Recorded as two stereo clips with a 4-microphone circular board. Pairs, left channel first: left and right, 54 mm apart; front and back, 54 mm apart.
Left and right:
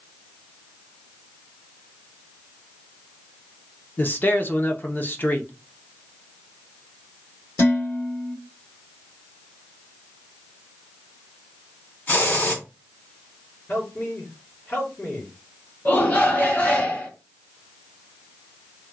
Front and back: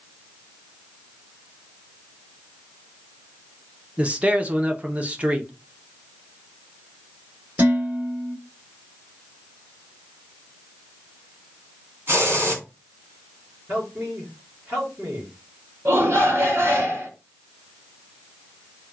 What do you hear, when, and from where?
4.0 s a man speaking: 125° left, 0.8 m
7.6 s dishes clattering: 120° left, 2.0 m
12.1 s a hiss: 140° left, 1.8 m
13.7 s a man speaking: 135° left, 2.5 m
15.8 s a shout: 145° left, 1.8 m